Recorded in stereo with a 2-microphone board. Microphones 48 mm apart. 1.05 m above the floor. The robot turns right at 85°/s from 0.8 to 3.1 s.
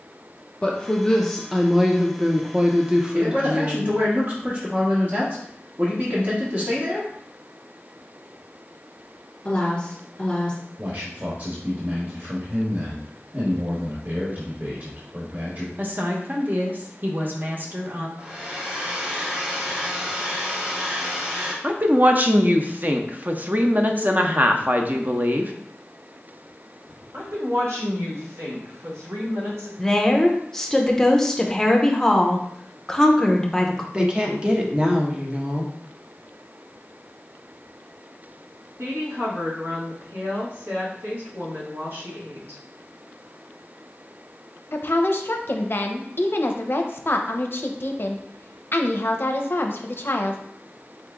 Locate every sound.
0.6 s a woman speaking: 20° left (ahead or behind), 0.5 m; by 4.0 s 15° right (ahead or behind), 0.5 m
3.1 s a man speaking: 40° right (ahead or behind), 0.9 m
9.4 s a woman speaking: 20° left (ahead or behind), 1.5 m
10.8 s a man speaking: 50° right (ahead or behind), 1.0 m
15.8 s a woman speaking: 45° right (ahead or behind), 0.9 m
18.2 s a hair dryer: 25° right (ahead or behind), 1.3 m
21.6 s a woman speaking: 35° right (ahead or behind), 0.6 m
27.1 s a woman speaking: 70° right (ahead or behind), 1.5 m
29.8 s a woman speaking: 10° left (ahead or behind), 0.6 m
33.9 s a woman speaking: 20° right (ahead or behind), 0.8 m
38.8 s a woman speaking: 60° right (ahead or behind), 1.8 m
44.7 s a woman speaking: 55° left (ahead or behind), 0.5 m